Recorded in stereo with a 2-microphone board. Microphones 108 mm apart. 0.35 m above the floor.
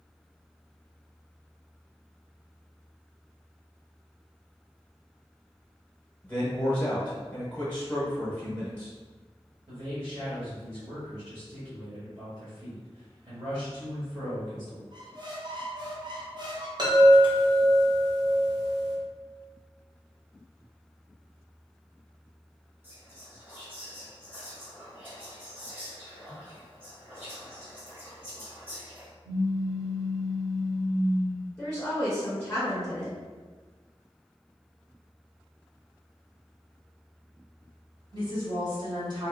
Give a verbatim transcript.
Then oars out, and a quick stroke for a few minutes. The vague shadows of these workers gesticulated about their feet and rushed to and fro against the wall. There's always some talent in it. Missus Ralston untied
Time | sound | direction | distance
6.2 | a man speaking | 15° left (ahead or behind) | 0.9 m
9.7 | a man speaking | 50° right (ahead or behind) | 1.2 m
14.9 | a squeak | 50° right (ahead or behind) | 0.8 m
16.8 | a chime | 45° right (ahead or behind) | 0.9 m
22.8 | whispering | 20° right (ahead or behind) | 1.8 m
29.2 | a pop | 10° right (ahead or behind) | 1.2 m
31.6 | a woman speaking | 10° left (ahead or behind) | 1.5 m
38.1 | a woman speaking | 45° right (ahead or behind) | 1.6 m